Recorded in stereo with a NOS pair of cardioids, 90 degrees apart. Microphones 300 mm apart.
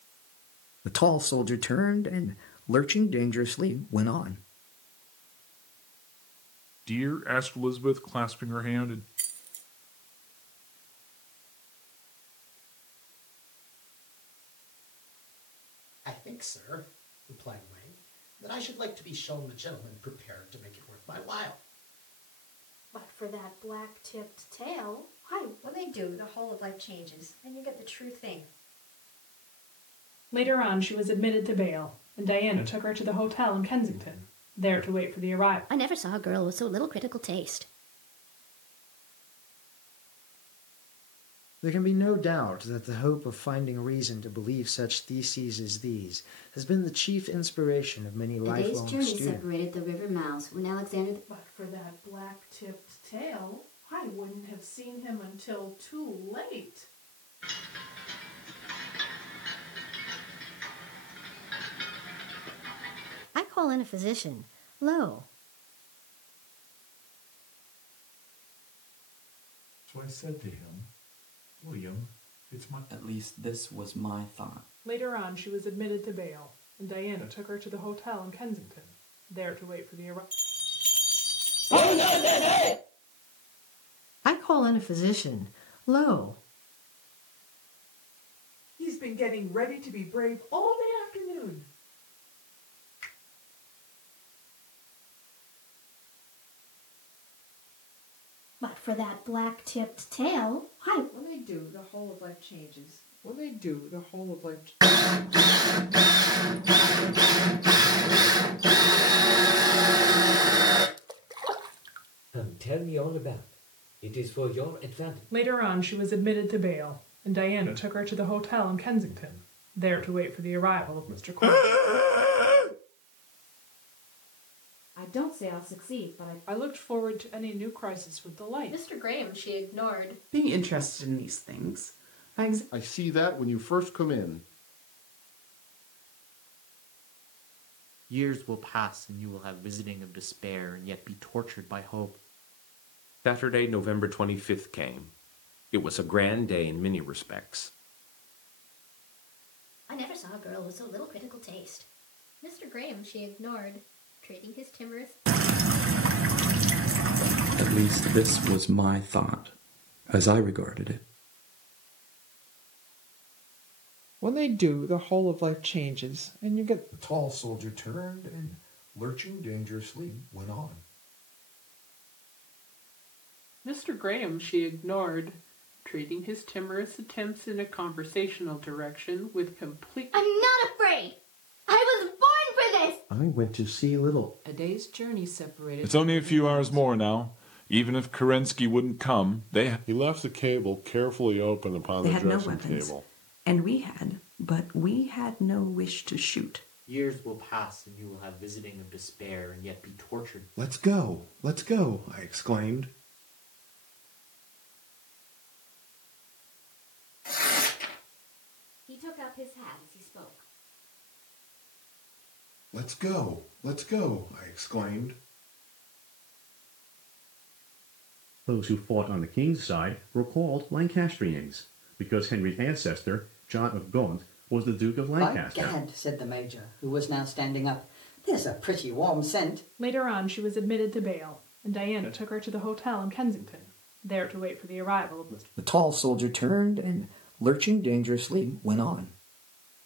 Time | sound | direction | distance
0.8 | a man speaking | 50° left | 0.5 m
6.9 | a man speaking | straight ahead | 0.7 m
9.2 | keys jangling | 40° right | 0.8 m
16.1 | a man speaking | 35° left | 5 m
22.9 | a woman speaking | 15° left | 4.5 m
25.6 | a woman speaking | 40° left | 5 m
30.3 | a woman speaking | 25° left | 2.5 m
35.7 | a woman speaking | 45° right | 0.7 m
41.6 | a man speaking | 55° left | 0.8 m
48.5 | a woman speaking | 55° left | 3.5 m
51.3 | a woman speaking | 50° left | 3 m
57.4 | a chime | 5° left | 5 m
63.4 | a woman speaking | 60° right | 0.5 m
69.9 | a man speaking | 40° left | 4.5 m
72.9 | a man speaking | 20° right | 2 m
74.8 | a woman speaking | 15° right | 2 m
80.3 | a bell | 5° right | 3 m
81.7 | a shout | 25° left | 0.6 m
84.2 | a woman speaking | 70° left | 0.7 m
88.8 | a woman speaking | 40° left | 4 m
93.0 | a finger snap | 45° left | 4 m
98.6 | a woman speaking | 20° left | 3 m
101.1 | a woman speaking | 45° left | 3 m
103.2 | a woman speaking | 30° left | 2 m
104.8 | a drill | 15° right | 1.0 m
111.0 | a splash | 15° right | 0.7 m
112.3 | a man speaking | 25° left | 6 m
115.3 | a woman speaking | 40° right | 1.7 m
121.4 | a scream | 65° left | 0.7 m
125.0 | a woman speaking | 45° left | 1.9 m
126.5 | a woman speaking | 5° right | 2.5 m
128.7 | a woman speaking | 60° left | 3 m
130.3 | a woman speaking | 45° right | 1.5 m
132.7 | a man speaking | 60° left | 1.0 m
138.1 | a man speaking | 65° right | 1.0 m
143.2 | a man speaking | 60° left | 0.7 m
149.9 | a woman speaking | 50° left | 3 m
152.4 | a woman speaking | 35° left | 3 m
155.3 | dripping | 50° right | 0.5 m
157.6 | a man speaking | 40° right | 0.7 m
164.2 | a woman speaking | 25° right | 0.9 m
166.9 | a man speaking | 20° left | 5 m
173.7 | a woman speaking | 5° left | 2.5 m
180.1 | a shout | 55° right | 0.6 m
183.1 | a man speaking | 50° left | 0.6 m
184.4 | a woman speaking | 70° right | 1.3 m
185.8 | a man speaking | 5° left | 0.8 m
189.9 | a man speaking | 20° right | 0.7 m
192.0 | a woman speaking | 65° left | 1.0 m
196.9 | a man speaking | 35° left | 4.5 m
200.6 | a man speaking | 30° right | 0.9 m
207.2 | tearing paper | 30° left | 1.7 m
208.9 | a woman speaking | 30° left | 4.5 m
212.7 | a man speaking | 35° left | 3 m
218.5 | a man speaking | 40° right | 0.7 m
225.2 | a man speaking | 20° left | 4.5 m
229.8 | a woman speaking | straight ahead | 1.8 m
235.6 | a man speaking | 20° right | 1.2 m